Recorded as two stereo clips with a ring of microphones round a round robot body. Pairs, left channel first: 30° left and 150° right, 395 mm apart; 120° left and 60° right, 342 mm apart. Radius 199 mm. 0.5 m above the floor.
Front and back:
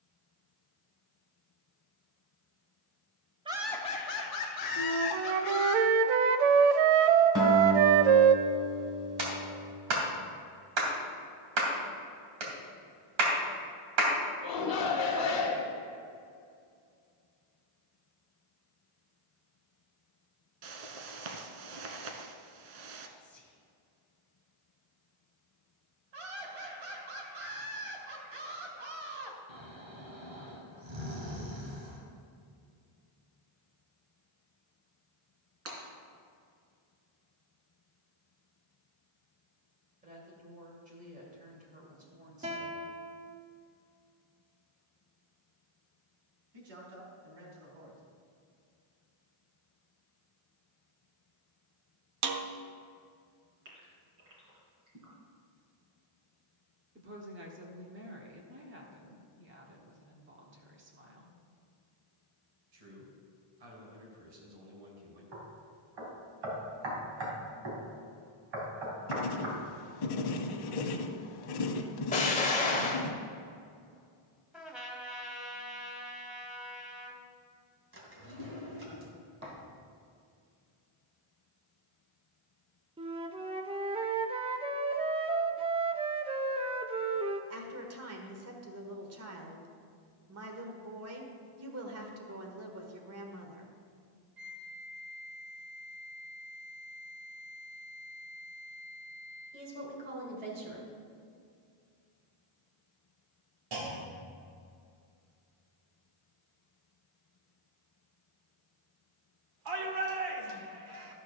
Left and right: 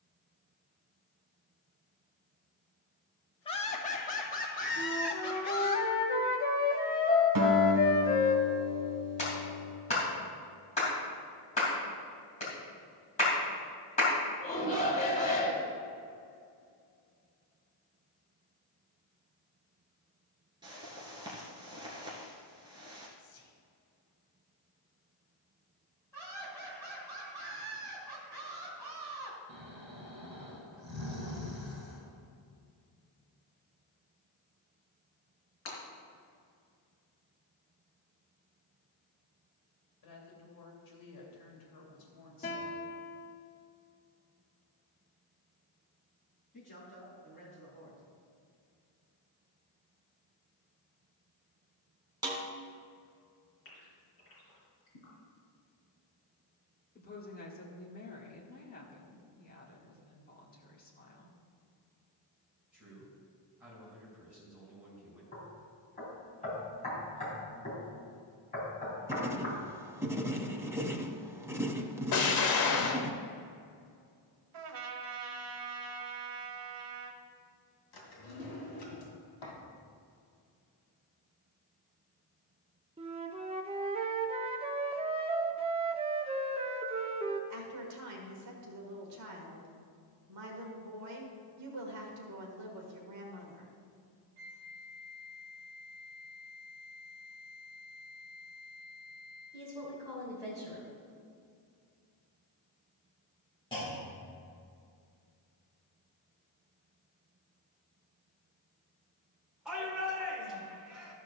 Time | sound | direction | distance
3.5 | laughter | 160° left | 0.6 m
4.8 | a flute | 170° right | 0.5 m
7.3 | a guitar | 70° right | 2 m
9.2 | a clap | 165° right | 3 m
14.4 | a shout | 55° left | 2 m
20.6 | a whoosh | 140° right | 1.1 m
23.2 | whispering | 115° left | 2.5 m
26.1 | laughter | 155° right | 3 m
29.5 | snoring | 155° right | 3.5 m
35.6 | breaking glass | 155° left | 3 m
40.0 | a woman speaking | 140° left | 3 m
42.4 | a guitar | 160° left | 1.3 m
46.5 | a man speaking | 170° right | 3.5 m
52.2 | a snare drum | 140° right | 0.8 m
53.6 | a gasp | 165° left | 4 m
57.0 | a woman speaking | 170° left | 1.6 m
62.7 | a man speaking | 145° right | 3 m
65.3 | knocking | 165° right | 3.5 m
69.1 | writing | 25° left | 1.1 m
72.1 | an explosion | 100° left | 1.3 m
74.5 | a trumpet | 60° right | 1.1 m
77.9 | a drawer | 150° left | 2.5 m
79.4 | a thud | 145° left | 3.5 m
83.0 | a flute | 100° right | 0.5 m
87.5 | a woman speaking | 100° right | 1.5 m
94.4 | a flute | 65° right | 1.4 m
99.5 | a woman speaking | 150° right | 3 m
103.7 | a clunk | 165° right | 2.5 m
109.7 | a shout | 150° right | 1.5 m